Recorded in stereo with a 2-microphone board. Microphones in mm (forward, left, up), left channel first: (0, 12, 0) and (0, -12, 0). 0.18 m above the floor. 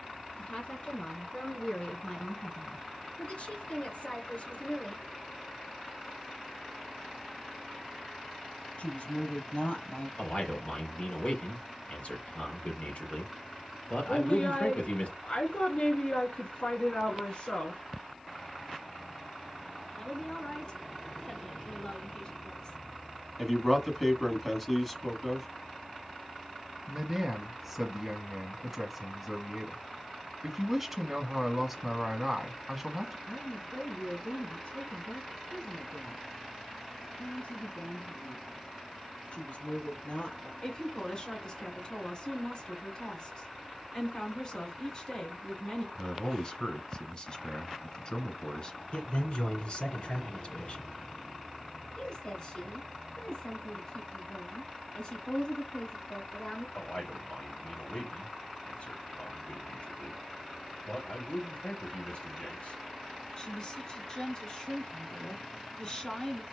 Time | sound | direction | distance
0.4 | a woman speaking | 60° left (ahead or behind) | 3 m
3.2 | a woman speaking | 60° left (ahead or behind) | 2.5 m
8.8 | a woman speaking | 65° left (ahead or behind) | 3 m
10.2 | a man speaking | 65° left (ahead or behind) | 3 m
14.1 | a woman speaking | 50° left (ahead or behind) | 2 m
19.9 | a woman speaking | 30° left (ahead or behind) | 1.8 m
23.4 | a man speaking | 5° left (ahead or behind) | 1.1 m
26.9 | a man speaking | 5° right (ahead or behind) | 1.1 m
33.3 | a woman speaking | 45° left (ahead or behind) | 2 m
39.3 | a woman speaking | 65° left (ahead or behind) | 2.5 m
40.6 | a woman speaking | 40° left (ahead or behind) | 2 m
46.0 | a man speaking | 35° left (ahead or behind) | 1.3 m
48.9 | a man speaking | 45° left (ahead or behind) | 2.5 m
52.0 | a woman speaking | 40° left (ahead or behind) | 1.9 m
56.8 | a man speaking | 60° left (ahead or behind) | 3.5 m
63.4 | a woman speaking | 35° left (ahead or behind) | 1.7 m